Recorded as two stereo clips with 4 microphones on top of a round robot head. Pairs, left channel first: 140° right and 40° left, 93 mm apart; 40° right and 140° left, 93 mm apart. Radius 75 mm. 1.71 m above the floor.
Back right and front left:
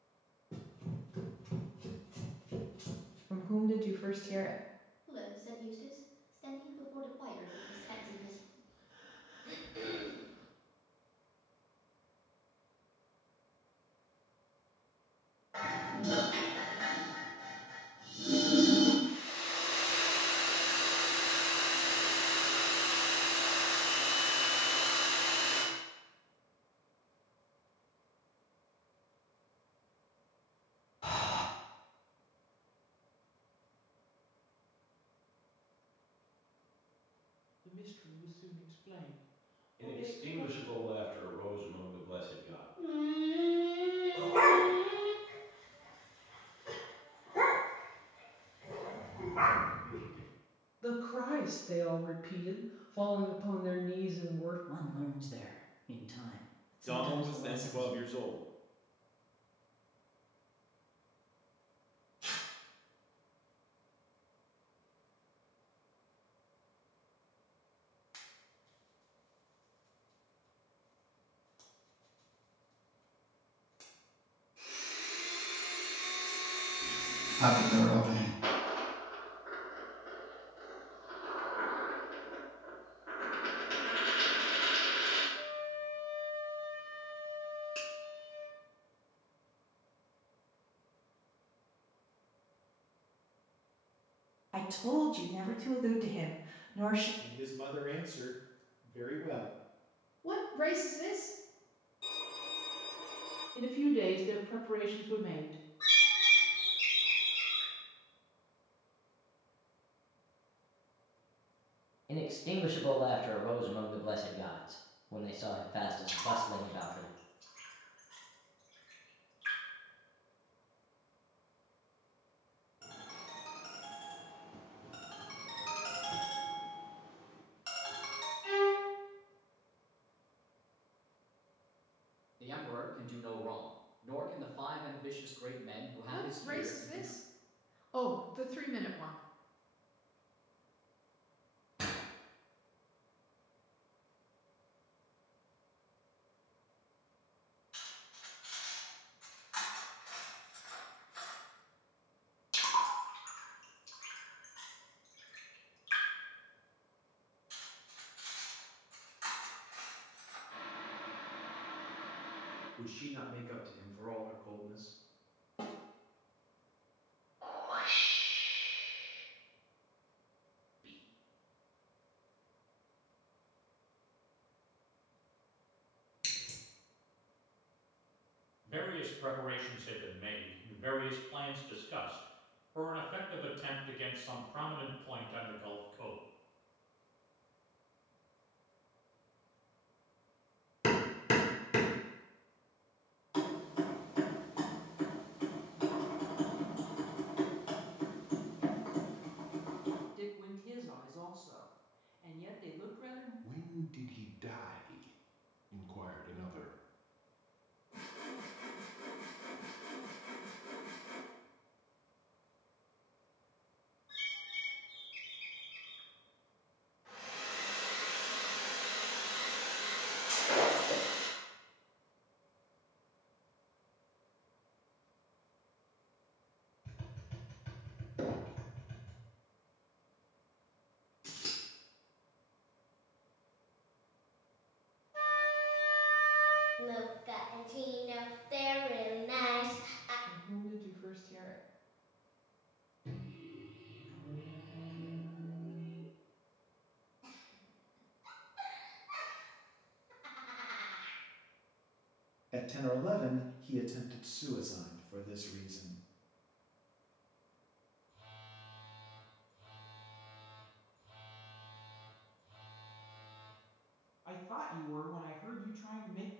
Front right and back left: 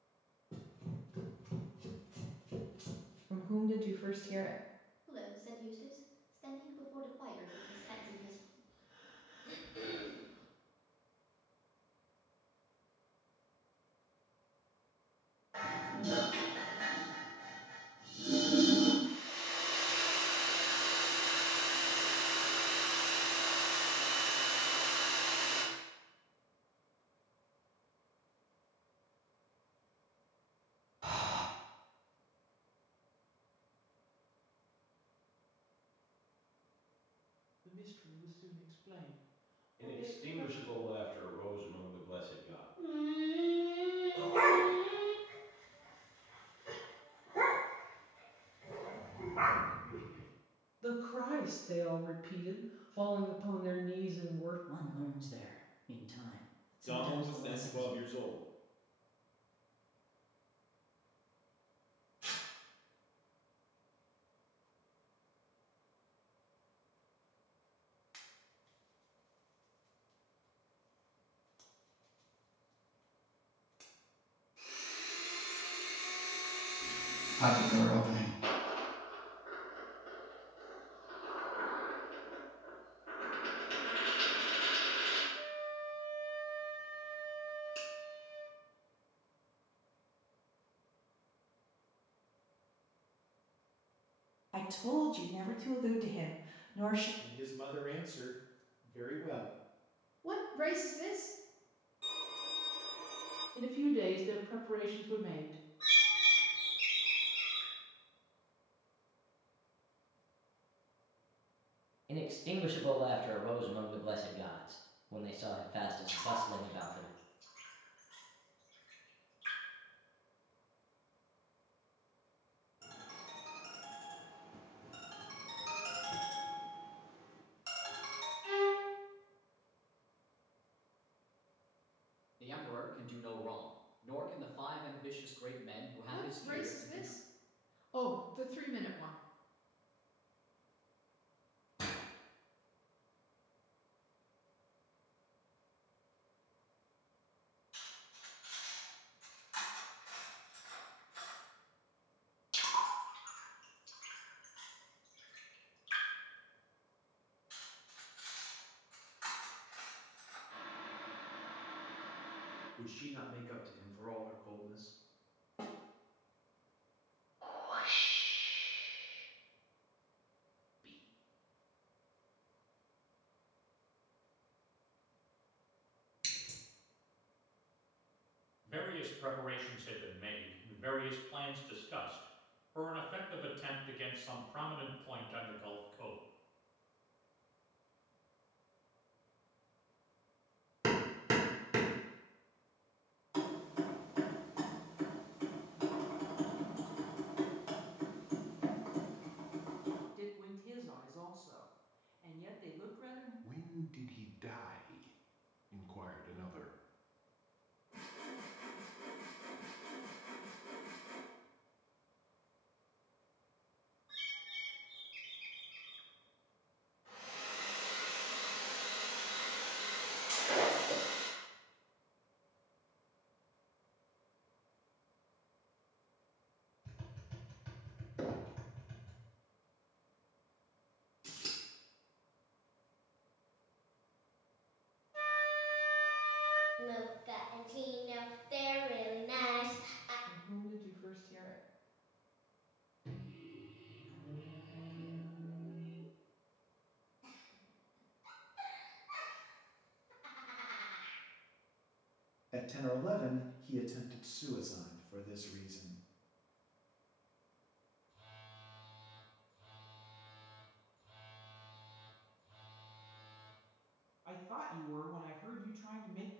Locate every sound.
0.5 s running footsteps: straight ahead, 1.8 m; by 3.2 s 145° right, 2 m
3.3 s a woman speaking: 120° left, 0.5 m
5.1 s a woman speaking: 115° right, 1.3 m
7.5 s whispering: 30° left, 1.1 m
9.4 s throat clearing: 15° right, 1.2 m
15.5 s dishes clattering: 90° left, 1.0 m
19.0 s a hair dryer: 120° right, 0.6 m
31.0 s breathing: 175° right, 0.6 m
37.6 s a woman speaking: 160° right, 0.6 m
39.8 s a man speaking: 20° left, 1.8 m
42.8 s singing: 25° right, 1.5 m
44.1 s a dog barking: 50° right, 1.9 m
50.8 s a woman speaking: 155° left, 0.8 m
54.7 s a man speaking: 70° right, 0.6 m
56.9 s a man speaking: 55° right, 0.6 m
62.2 s tearing paper: 75° left, 0.6 m
68.1 s a pop: 120° right, 0.5 m
74.6 s a blender: 10° left, 1.2 m
76.8 s a sliding door: 25° left, 1.1 m
78.4 s a dropped coin: 20° right, 1.6 m
85.3 s a flute: 115° right, 0.9 m
87.8 s a finger snap: 65° right, 1.8 m
94.5 s a woman speaking: 30° right, 0.6 m
97.2 s a man speaking: 50° left, 0.8 m
100.2 s a woman speaking: 120° right, 1.2 m
102.0 s a violin: 150° right, 0.6 m
103.5 s a woman speaking: 160° right, 0.8 m
105.8 s a bird: 80° right, 1.9 m
112.1 s a man speaking: 165° left, 0.7 m
116.1 s a splash: 15° right, 1.0 m
122.8 s a ringtone: 105° left, 0.6 m
128.4 s a violin: 160° right, 1.4 m
132.4 s a man speaking: 10° right, 1.2 m
136.1 s a woman speaking: 60° right, 0.6 m
141.8 s a door slam: 35° right, 0.8 m
147.7 s cutlery clinking: 65° right, 1.1 m
152.5 s a splash: 85° right, 0.8 m
157.5 s cutlery clinking: 35° left, 1.4 m
160.5 s boiling: 100° right, 1.7 m
162.8 s a man speaking: 10° left, 1.6 m
165.6 s a snare drum: 105° right, 0.9 m
167.4 s a whoosh: 15° right, 0.5 m
170.8 s whispering: 45° left, 0.8 m
176.2 s scissors: straight behind, 0.7 m
178.7 s a man speaking: 55° left, 1.5 m
190.8 s hammering: 160° right, 0.7 m
193.3 s keys jangling: 165° right, 0.7 m
200.2 s a woman speaking: 75° left, 0.6 m
203.4 s a man speaking: 65° left, 0.6 m
207.9 s sawing: 120° right, 1.2 m
214.1 s a bird: 130° right, 0.5 m
217.1 s a hair dryer: 50° right, 1.4 m
220.3 s breaking glass: 160° right, 1.8 m
226.8 s tapping: 150° right, 1.8 m
228.2 s knocking: 50° left, 0.6 m
231.2 s scissors: 170° left, 0.6 m
235.1 s a flute: 115° right, 1.6 m
236.8 s singing: 95° left, 0.7 m
240.3 s a woman speaking: 25° right, 0.9 m
243.1 s a microwave: 55° left, 0.6 m
247.2 s a giggle: 10° right, 2.0 m
252.5 s a man speaking: 5° left, 0.8 m
258.1 s a phone buzzing: 65° left, 0.9 m
264.2 s a woman speaking: 175° left, 0.9 m